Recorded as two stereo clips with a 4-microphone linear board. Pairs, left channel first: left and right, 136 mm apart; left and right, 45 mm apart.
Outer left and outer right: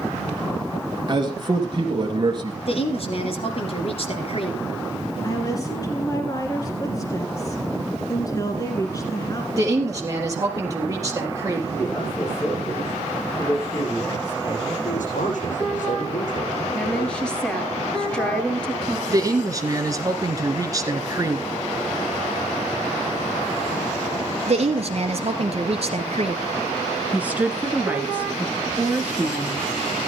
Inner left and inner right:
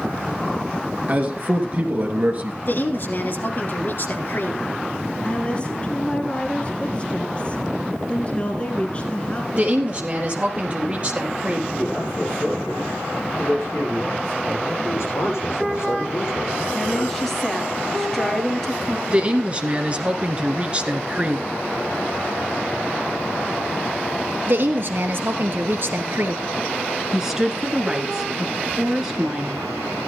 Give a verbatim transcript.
As for the people at Mercy, the Ames man is hoping to reach them free. I listen to my rider's footsteps until they reach the house. The Englishman is hoping to reach them free. And then she sat, striving to come. The Englishman is hoping to reach them free. The Englishman is hoping to reach them free. He stood for the rights of the poorest miners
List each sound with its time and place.
1.1 s a man speaking: 35° right (ahead or behind), 2.5 m
2.6 s a woman speaking: 50° left (ahead or behind), 2.0 m
5.2 s a woman speaking: 30° left (ahead or behind), 1.9 m
9.5 s a woman speaking: 25° right (ahead or behind), 4 m
11.8 s a man speaking: 20° left (ahead or behind), 9.5 m
14.8 s a man speaking: 75° left (ahead or behind), 7.5 m
16.8 s a woman speaking: 5° left (ahead or behind), 2.5 m
19.1 s a woman speaking: 25° right (ahead or behind), 1.8 m
24.5 s a woman speaking: 55° right (ahead or behind), 1.9 m
27.1 s a woman speaking: 10° right (ahead or behind), 1.6 m